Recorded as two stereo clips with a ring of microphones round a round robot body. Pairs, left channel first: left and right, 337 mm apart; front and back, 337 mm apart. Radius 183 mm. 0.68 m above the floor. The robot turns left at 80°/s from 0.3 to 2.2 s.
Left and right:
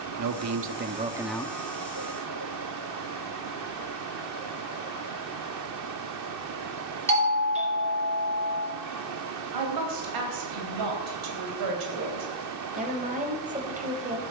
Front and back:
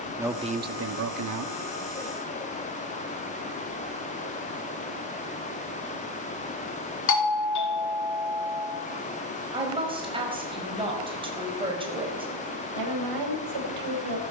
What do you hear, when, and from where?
0.2 s a man speaking: 100° right, 1.5 m; by 1.6 s 160° left, 1.5 m
7.1 s a doorbell: 20° right, 3 m
9.5 s a woman speaking: 105° right, 5 m
12.8 s a woman speaking: 160° right, 4 m